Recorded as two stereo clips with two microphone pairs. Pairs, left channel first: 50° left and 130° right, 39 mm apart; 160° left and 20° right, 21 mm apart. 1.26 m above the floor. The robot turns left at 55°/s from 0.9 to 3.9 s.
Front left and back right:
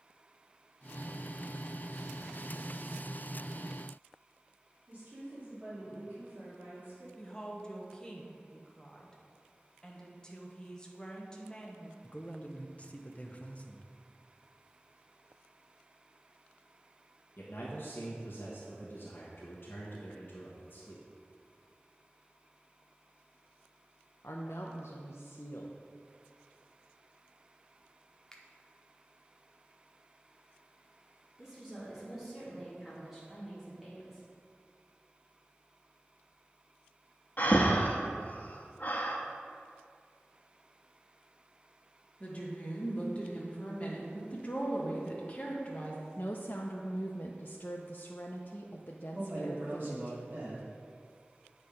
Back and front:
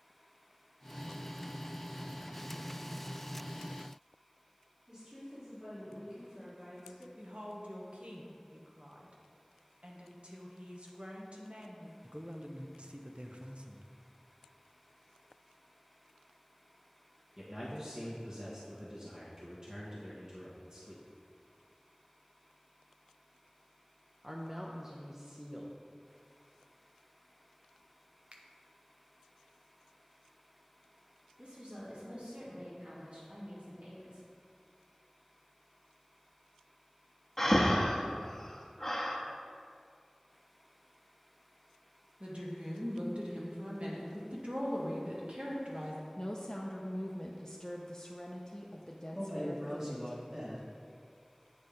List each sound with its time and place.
4.9 s a woman speaking: 85° right, 2.5 m
7.2 s a woman speaking: 15° right, 1.1 m
12.0 s a man speaking: 5° left, 0.6 m
17.4 s a man speaking: 30° left, 1.3 m
24.2 s a woman speaking: 50° left, 0.6 m
28.3 s a finger snap: 15° right, 0.6 m
31.4 s a woman speaking: 40° right, 2.0 m
37.4 s breathing: 85° left, 0.8 m
42.2 s a woman speaking: straight ahead, 1.6 m
46.2 s a woman speaking: 100° left, 0.5 m
49.1 s a man speaking: 95° right, 2 m